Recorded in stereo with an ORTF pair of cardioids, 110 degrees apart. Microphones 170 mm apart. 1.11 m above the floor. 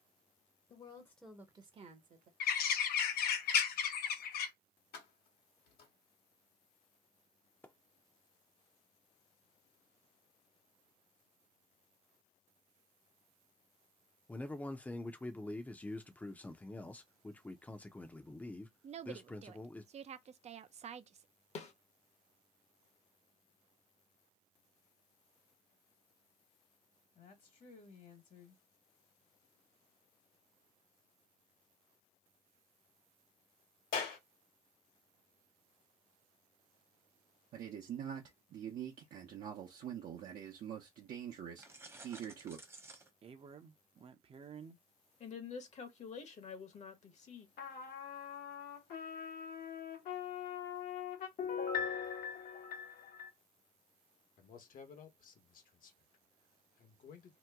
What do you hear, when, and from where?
0.7 s a woman speaking: 35° left, 1.0 m; by 2.3 s 60° right, 1.3 m
2.4 s a bird: 65° left, 0.8 m
4.9 s keys jangling: 65° left, 1.4 m
7.6 s a splash: 10° left, 0.7 m
14.3 s a man speaking: 10° left, 0.7 m
18.8 s a woman speaking: 40° right, 0.5 m
21.6 s a snare drum: 40° left, 1.0 m
27.1 s a woman speaking: 50° left, 1.4 m
33.9 s a clap: 60° left, 1.4 m
37.5 s a man speaking: 60° right, 0.8 m
41.6 s keys jangling: 15° right, 1.0 m
43.2 s a man speaking: 35° right, 0.7 m
45.2 s a woman speaking: 45° left, 1.1 m
47.6 s a trumpet: 60° left, 1.2 m
51.4 s a piano: 55° left, 1.1 m
54.4 s a man speaking: 55° left, 1.2 m